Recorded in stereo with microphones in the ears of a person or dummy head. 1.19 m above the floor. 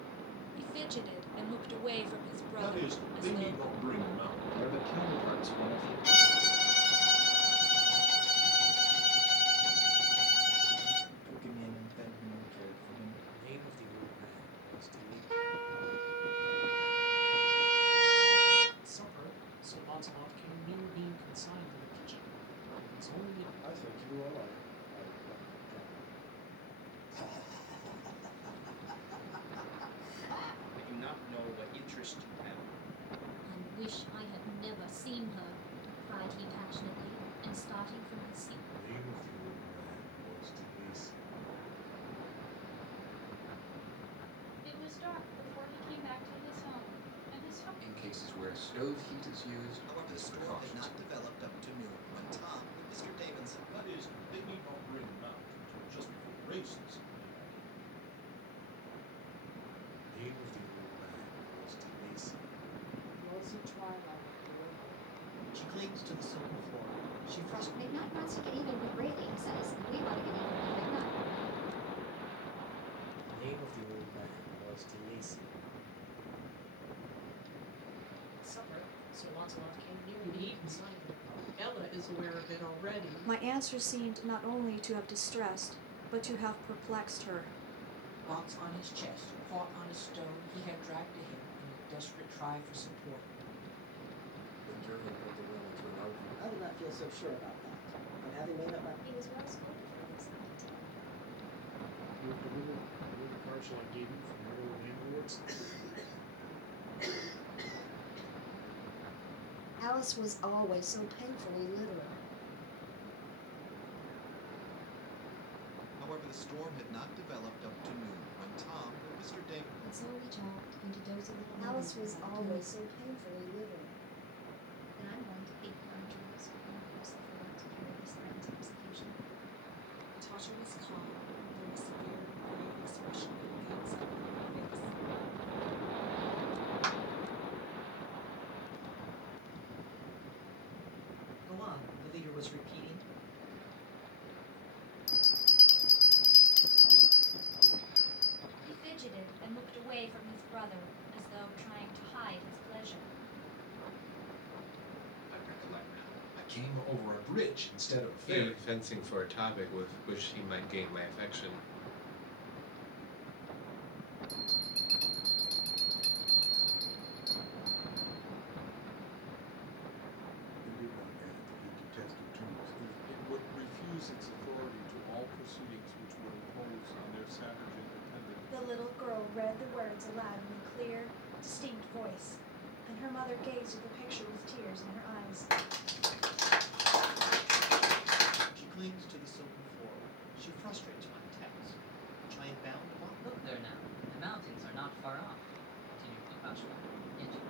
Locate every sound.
0.6 s a woman speaking: 30° right (ahead or behind), 0.5 m
2.6 s a man speaking: 20° right (ahead or behind), 0.9 m
4.5 s a man speaking: 55° left (ahead or behind), 0.6 m
6.0 s a violin: 60° left (ahead or behind), 0.8 m
11.1 s a man speaking: 10° left (ahead or behind), 0.9 m
13.3 s a man speaking: 70° right (ahead or behind), 0.7 m
15.3 s a trumpet: 35° right (ahead or behind), 0.5 m
18.8 s a man speaking: 70° right (ahead or behind), 0.9 m
23.6 s a man speaking: 15° left (ahead or behind), 0.7 m
27.1 s laughter: 45° left (ahead or behind), 1.0 m
30.8 s a man speaking: 65° right (ahead or behind), 1.0 m
33.4 s a woman speaking: 30° right (ahead or behind), 0.7 m
38.7 s a man speaking: 35° right (ahead or behind), 1.3 m
44.6 s a woman speaking: centre (ahead or behind), 1.6 m
47.8 s a man speaking: 25° right (ahead or behind), 1.4 m
49.9 s a man speaking: 65° right (ahead or behind), 1.0 m
53.7 s a man speaking: 25° left (ahead or behind), 1.2 m
60.0 s a man speaking: 45° right (ahead or behind), 1.1 m
63.1 s a woman speaking: 75° left (ahead or behind), 1.1 m
65.5 s a man speaking: 20° right (ahead or behind), 1.6 m
67.8 s a woman speaking: 10° right (ahead or behind), 1.7 m
73.2 s a man speaking: 80° right, 1.0 m
78.3 s a man speaking: 40° left (ahead or behind), 1.2 m
80.2 s a woman speaking: 10° left (ahead or behind), 0.9 m
83.2 s a woman speaking: 40° right (ahead or behind), 0.5 m
88.3 s a woman speaking: 10° right (ahead or behind), 1.8 m
94.7 s a man speaking: 5° left (ahead or behind), 1.1 m
96.4 s a man speaking: 5° right (ahead or behind), 0.6 m
99.0 s a woman speaking: 45° left (ahead or behind), 0.8 m
102.2 s a man speaking: 50° right (ahead or behind), 0.5 m
105.5 s a cough: 15° left (ahead or behind), 1.2 m
109.8 s a woman speaking: 65° left (ahead or behind), 0.5 m
116.0 s a man speaking: 5° right (ahead or behind), 0.6 m
119.8 s a woman speaking: 45° left (ahead or behind), 1.2 m
121.6 s a woman speaking: 15° right (ahead or behind), 1.1 m
125.0 s a woman speaking: 5° right (ahead or behind), 1.7 m
130.1 s a woman speaking: 25° right (ahead or behind), 0.7 m
136.8 s a clap: 50° right (ahead or behind), 1.1 m
141.5 s a man speaking: 5° right (ahead or behind), 1.7 m
145.1 s a bell: 65° left (ahead or behind), 0.6 m
148.7 s a woman speaking: 10° right (ahead or behind), 1.7 m
155.3 s a man speaking: 65° left (ahead or behind), 1.0 m
158.3 s a man speaking: 50° left (ahead or behind), 0.7 m
164.3 s a bell: centre (ahead or behind), 1.3 m
170.7 s a man speaking: 45° right (ahead or behind), 0.5 m
173.1 s a man speaking: 85° left, 0.8 m
178.5 s a woman speaking: 5° right (ahead or behind), 1.6 m
185.5 s a clap: 45° left (ahead or behind), 1.2 m
188.6 s a man speaking: 5° left (ahead or behind), 1.5 m
193.2 s a man speaking: 10° right (ahead or behind), 1.7 m